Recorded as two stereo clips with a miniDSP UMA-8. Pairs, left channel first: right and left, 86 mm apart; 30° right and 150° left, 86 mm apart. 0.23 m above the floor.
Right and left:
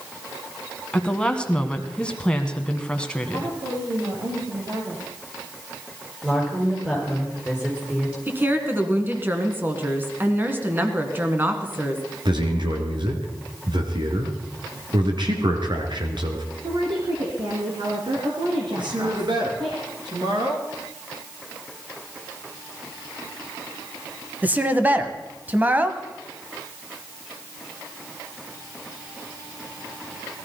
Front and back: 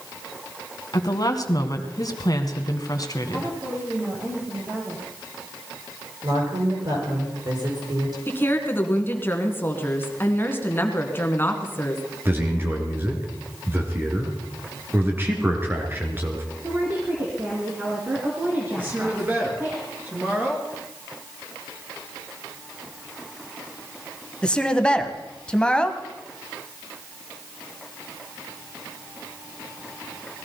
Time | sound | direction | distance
0.9 | a woman speaking | 15° right | 1.6 m
3.3 | a woman speaking | 95° left | 7.5 m
6.2 | a woman speaking | 165° left | 6 m
8.3 | a woman speaking | 30° left | 2 m
12.2 | a man speaking | 90° left | 3 m
16.6 | a woman speaking | 90° left | 3 m
18.8 | a woman speaking | 85° left | 4.5 m
24.4 | a woman speaking | 40° left | 1.4 m